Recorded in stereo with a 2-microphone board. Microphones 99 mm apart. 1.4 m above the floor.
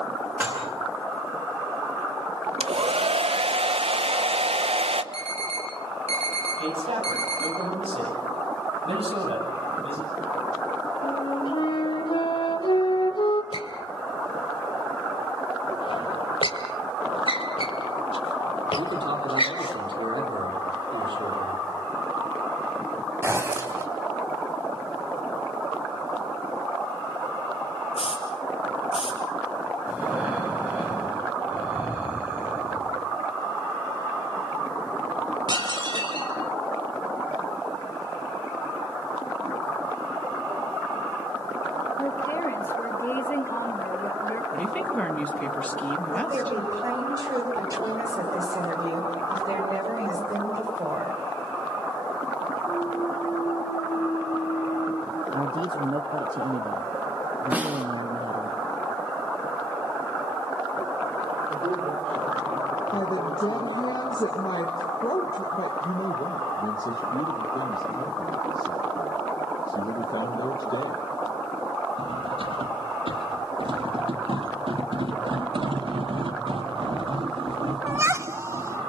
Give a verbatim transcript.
A Stafford, Oklahoma City, Minnesota, Missouri. You can talk about anything wherever you're serving. Newspaper scheme. Let there be plain truth between us at this interview, if there never has been before. Our deeds were no credit to anybody. We really know we had it. By the dead hands at my throat. But you know what? I mean, such beautiful things happen at this point. So we found notes dead.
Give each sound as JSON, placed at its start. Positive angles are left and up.
{"t": 0.4, "sound": "dishes clattering", "side_deg": -25, "distance_m": 10.0}
{"t": 2.6, "sound": "a hair dryer", "side_deg": -90, "distance_m": 1.1}
{"t": 5.1, "sound": "an alarm", "side_deg": -85, "distance_m": 8.0}
{"t": 6.6, "sound": "a woman speaking", "side_deg": -85, "distance_m": 10.0}
{"t": 11.0, "sound": "a flute", "side_deg": 60, "distance_m": 4.0}
{"t": 13.5, "sound": "a squeak", "side_deg": 65, "distance_m": 2.5}
{"t": 18.8, "sound": "a man speaking", "side_deg": -55, "distance_m": 5.0}
{"t": 23.2, "sound": "a zipper", "side_deg": -25, "distance_m": 4.0}
{"t": 27.9, "sound": "a hiss", "side_deg": 80, "distance_m": 3.5}
{"t": 29.9, "sound": "breathing", "side_deg": -20, "distance_m": 8.0}
{"t": 35.5, "sound": "dishes clattering", "side_deg": -55, "distance_m": 5.0}
{"t": 42.0, "sound": "a woman speaking", "side_deg": 25, "distance_m": 2.5}
{"t": 44.5, "sound": "a woman speaking", "side_deg": 15, "distance_m": 2.5}
{"t": 46.1, "sound": "a woman speaking", "side_deg": -35, "distance_m": 8.0}
{"t": 52.6, "sound": "a clunk", "side_deg": -25, "distance_m": 2.0}
{"t": 55.3, "sound": "a man speaking", "side_deg": -55, "distance_m": 1.0}
{"t": 57.5, "sound": "a snare drum", "side_deg": -15, "distance_m": 2.5}
{"t": 61.5, "sound": "a man speaking", "side_deg": -75, "distance_m": 6.0}
{"t": 62.9, "sound": "a woman speaking", "side_deg": 45, "distance_m": 1.9}
{"t": 65.8, "sound": "a man speaking", "side_deg": 45, "distance_m": 1.3}
{"t": 72.0, "sound": "cutlery clinking", "side_deg": -65, "distance_m": 1.7}
{"t": 77.9, "sound": "laughter", "side_deg": -30, "distance_m": 0.9}